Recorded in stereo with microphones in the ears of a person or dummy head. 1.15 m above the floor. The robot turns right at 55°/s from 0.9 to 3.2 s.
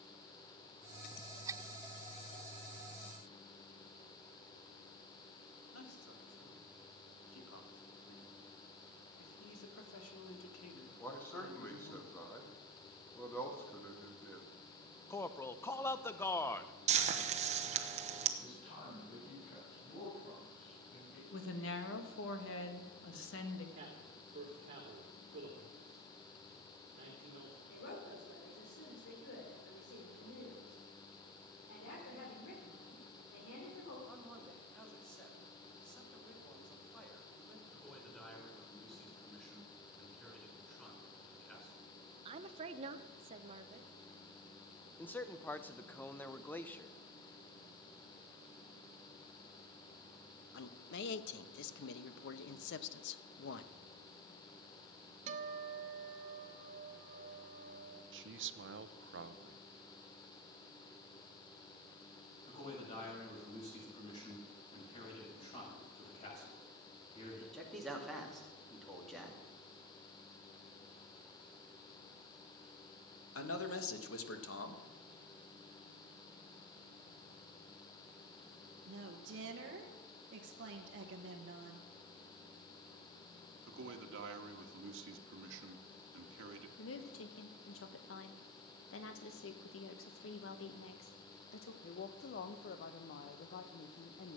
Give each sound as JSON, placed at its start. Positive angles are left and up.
{"t": 5.7, "sound": "a man speaking", "side_deg": 85, "distance_m": 2.5}
{"t": 11.0, "sound": "a man speaking", "side_deg": 10, "distance_m": 2.0}
{"t": 15.1, "sound": "a man speaking", "side_deg": 10, "distance_m": 0.7}
{"t": 16.9, "sound": "frying", "side_deg": -40, "distance_m": 1.0}
{"t": 18.4, "sound": "a man speaking", "side_deg": 55, "distance_m": 6.5}
{"t": 21.3, "sound": "a woman speaking", "side_deg": 65, "distance_m": 1.7}
{"t": 23.8, "sound": "a man speaking", "side_deg": -45, "distance_m": 2.5}
{"t": 27.7, "sound": "a woman speaking", "side_deg": 70, "distance_m": 3.0}
{"t": 34.1, "sound": "a man speaking", "side_deg": 0, "distance_m": 2.5}
{"t": 37.7, "sound": "a man speaking", "side_deg": 10, "distance_m": 5.0}
{"t": 42.2, "sound": "a woman speaking", "side_deg": -30, "distance_m": 0.6}
{"t": 45.0, "sound": "a man speaking", "side_deg": 10, "distance_m": 0.6}
{"t": 50.5, "sound": "a man speaking", "side_deg": 65, "distance_m": 0.8}
{"t": 55.3, "sound": "a guitar", "side_deg": -40, "distance_m": 1.3}
{"t": 58.1, "sound": "a man speaking", "side_deg": -55, "distance_m": 0.7}
{"t": 62.5, "sound": "a man speaking", "side_deg": 35, "distance_m": 6.0}
{"t": 67.5, "sound": "a man speaking", "side_deg": 0, "distance_m": 2.5}
{"t": 73.3, "sound": "a man speaking", "side_deg": 70, "distance_m": 1.6}
{"t": 78.9, "sound": "a woman speaking", "side_deg": -55, "distance_m": 1.0}
{"t": 83.7, "sound": "a man speaking", "side_deg": -70, "distance_m": 1.2}
{"t": 86.8, "sound": "a woman speaking", "side_deg": 70, "distance_m": 1.0}
{"t": 91.8, "sound": "a woman speaking", "side_deg": 50, "distance_m": 0.8}